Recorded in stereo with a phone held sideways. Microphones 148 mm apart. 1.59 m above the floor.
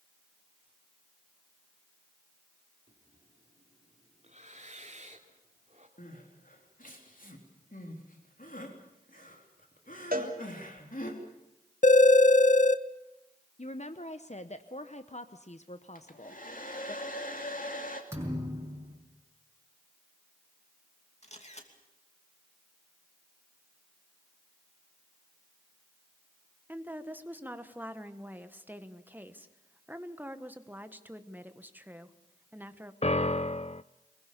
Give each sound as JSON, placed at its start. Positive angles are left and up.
{"t": 2.9, "sound": "breathing", "side_deg": -55, "distance_m": 2.5}
{"t": 6.0, "sound": "crying", "side_deg": 70, "distance_m": 3.5}
{"t": 10.1, "sound": "a cowbell", "side_deg": -75, "distance_m": 3.0}
{"t": 11.8, "sound": "a phone ringing", "side_deg": 60, "distance_m": 0.9}
{"t": 13.6, "sound": "a woman speaking", "side_deg": 50, "distance_m": 0.9}
{"t": 15.9, "sound": "a hair dryer", "side_deg": 70, "distance_m": 3.0}
{"t": 18.1, "sound": "a thud", "side_deg": -20, "distance_m": 6.0}
{"t": 21.2, "sound": "a camera shutter", "side_deg": 50, "distance_m": 2.5}
{"t": 26.7, "sound": "a woman speaking", "side_deg": -15, "distance_m": 1.5}
{"t": 33.0, "sound": "a piano", "side_deg": 45, "distance_m": 0.5}